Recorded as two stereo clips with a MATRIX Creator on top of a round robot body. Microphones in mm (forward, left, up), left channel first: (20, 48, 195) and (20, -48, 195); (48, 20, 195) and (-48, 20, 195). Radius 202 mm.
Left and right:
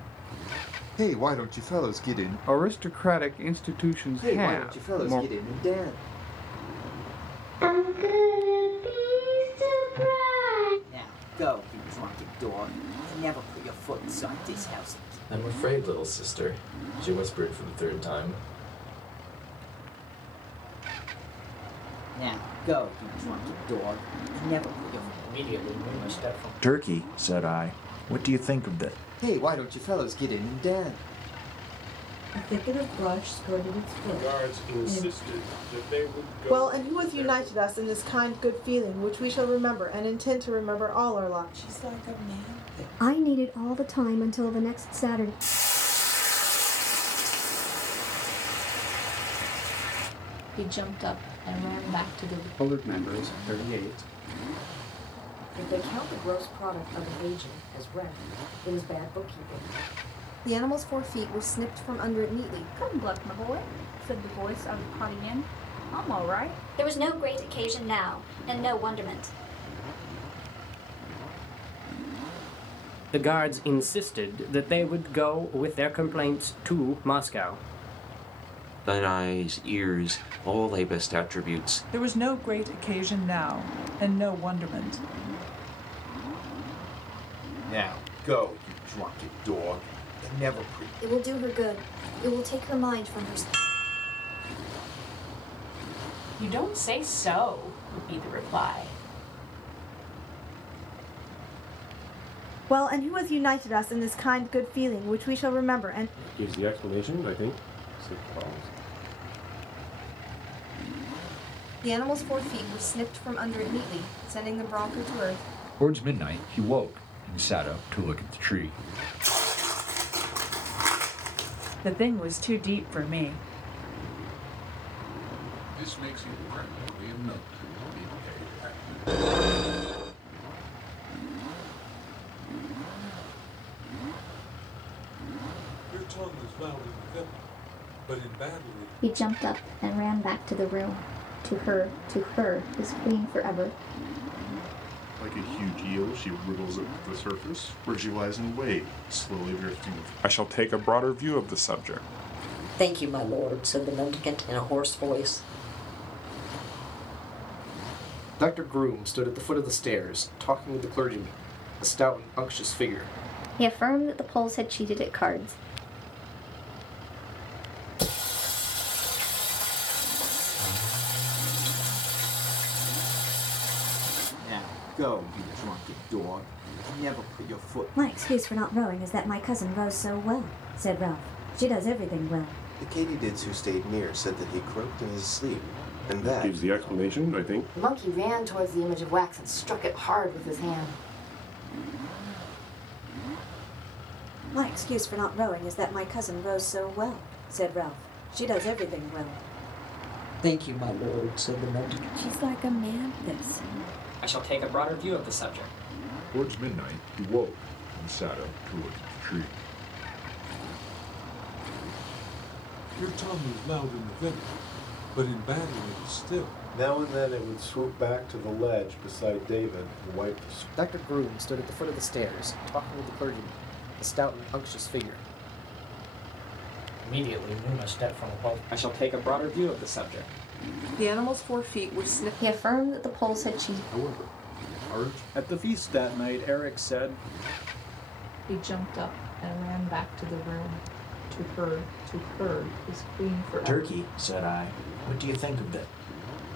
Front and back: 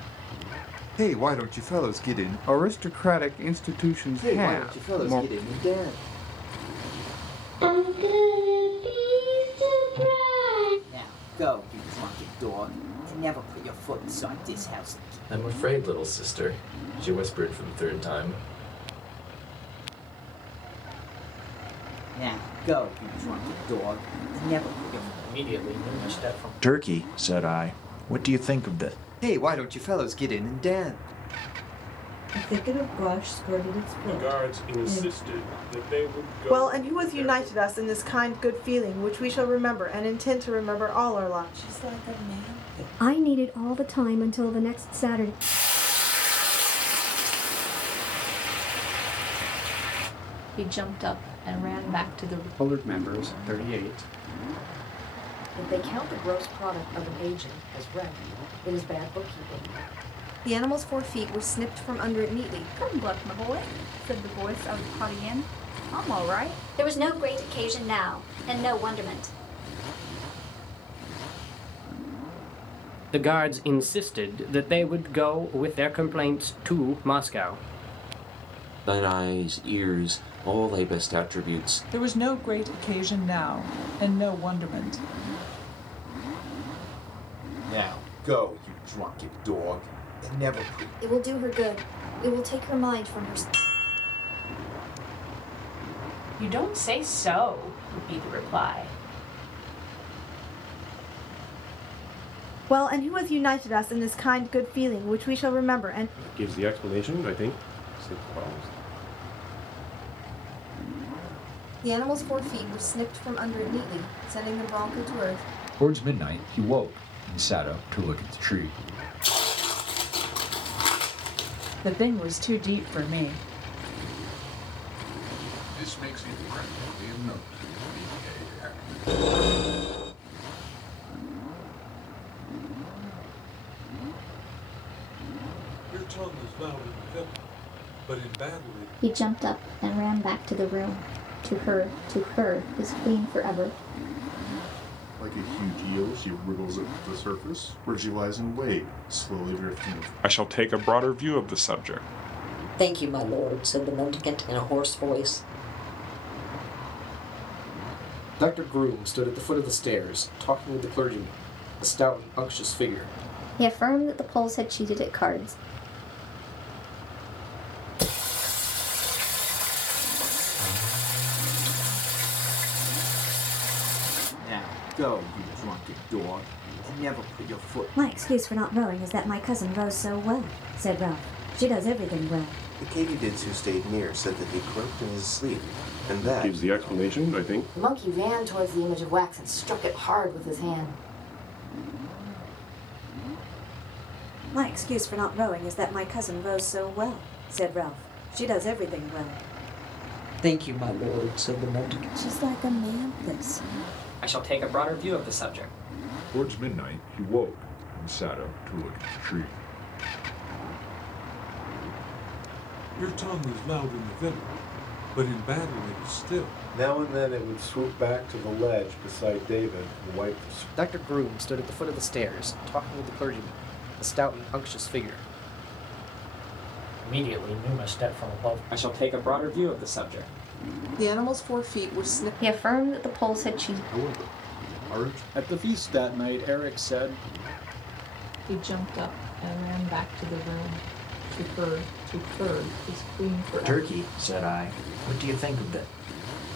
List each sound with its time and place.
1.0 s a woman speaking: 55° left, 1.1 m
2.5 s a man speaking: 35° left, 0.8 m
4.2 s a woman speaking: 40° left, 1.8 m
7.6 s singing: 155° right, 0.5 m
10.9 s a man speaking: 140° left, 1.6 m
15.3 s a man speaking: 95° left, 2.5 m
22.1 s a man speaking: 60° left, 1.2 m
25.2 s a man speaking: 100° left, 3 m
26.6 s a man speaking: 75° left, 0.9 m
29.2 s a woman speaking: 95° left, 1.3 m
32.3 s a woman speaking: 110° left, 2.0 m
34.1 s a man speaking: 105° left, 3 m
36.5 s a woman speaking: 100° right, 1.2 m
41.5 s a woman speaking: 105° left, 3 m
43.0 s a woman speaking: 60° left, 0.9 m
45.4 s frying: 115° left, 1.6 m
50.6 s a woman speaking: 105° left, 1.6 m
52.6 s a man speaking: 100° left, 1.6 m
55.6 s a woman speaking: 100° left, 2.5 m
60.5 s a woman speaking: 85° left, 1.4 m
62.8 s a woman speaking: 115° left, 1.7 m
66.8 s a woman speaking: 100° left, 3 m
73.1 s a man speaking: 125° left, 0.9 m
78.9 s a man speaking: 170° left, 1.2 m
81.9 s a woman speaking: 30° right, 1.1 m
87.7 s a man speaking: 155° left, 1.8 m
91.0 s a woman speaking: 140° left, 2 m
93.5 s a chime: 10° right, 0.7 m
96.4 s a woman speaking: 100° left, 3.5 m
102.7 s a woman speaking: 50° left, 1.3 m
106.2 s a man speaking: 85° left, 1.1 m
111.8 s a woman speaking: 175° left, 1.7 m
115.8 s a man speaking: 150° right, 1.1 m
119.2 s tearing paper: 25° right, 0.6 m
121.8 s a woman speaking: 145° right, 1.1 m
125.8 s a man speaking: 95° left, 3 m
129.1 s a whoosh: 5° right, 0.6 m
135.9 s a man speaking: 105° left, 3 m
139.0 s a woman speaking: 145° left, 1.1 m
145.2 s a man speaking: 170° left, 1.8 m
150.2 s a man speaking: 110° left, 0.8 m
152.8 s a woman speaking: 25° left, 1.9 m
158.4 s a man speaking: 15° left, 1.8 m
163.6 s a woman speaking: 20° left, 1.4 m
168.0 s singing: 110° left, 2.5 m
174.4 s a man speaking: 50° right, 1.4 m
178.0 s a woman speaking: 135° left, 1.1 m
182.8 s a man speaking: 130° left, 2.0 m
186.2 s a man speaking: 55° right, 1.0 m
187.8 s a woman speaking: 145° left, 2.5 m
194.5 s a woman speaking: 125° left, 2.0 m
200.4 s a woman speaking: 105° left, 1.8 m
202.2 s a woman speaking: 155° right, 0.9 m
204.2 s a man speaking: 105° left, 2.5 m
206.3 s a man speaking: 45° right, 1.1 m
213.0 s a man speaking: 65° left, 1.5 m
216.7 s a man speaking: 120° left, 2.5 m
220.8 s a man speaking: 80° left, 1.0 m
227.0 s a man speaking: 100° left, 3.5 m
228.7 s a man speaking: 140° left, 1.3 m
231.0 s a woman speaking: 25° left, 1.4 m
232.4 s a woman speaking: 105° right, 1.5 m
233.9 s a man speaking: 130° left, 2.0 m
235.3 s a man speaking: 145° left, 1.1 m
238.5 s a woman speaking: 145° left, 1.9 m
243.7 s a man speaking: 105° left, 2 m